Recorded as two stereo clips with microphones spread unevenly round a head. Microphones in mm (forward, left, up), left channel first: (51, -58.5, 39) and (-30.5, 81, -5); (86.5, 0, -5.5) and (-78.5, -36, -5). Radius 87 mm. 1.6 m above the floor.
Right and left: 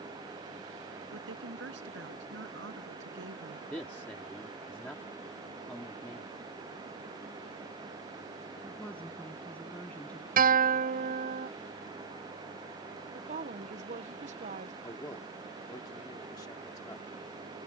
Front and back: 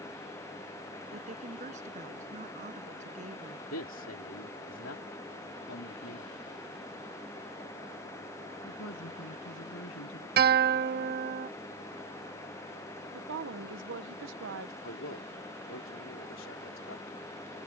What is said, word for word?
What they conversed about, not audible to Gabriel. This, said he, is nothing. Come with me. It wasn't like his allusion to the following was what he prescribed. I will. Wait till you understand what's happening.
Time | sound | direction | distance
1.1 | a woman speaking | 140° left | ?
3.7 | a man speaking | 20° left | ?
8.7 | a woman speaking | 20° left | ?
10.4 | a guitar | 155° left | ?
13.1 | a woman speaking | 170° left | ?
14.8 | a man speaking | 10° left | ?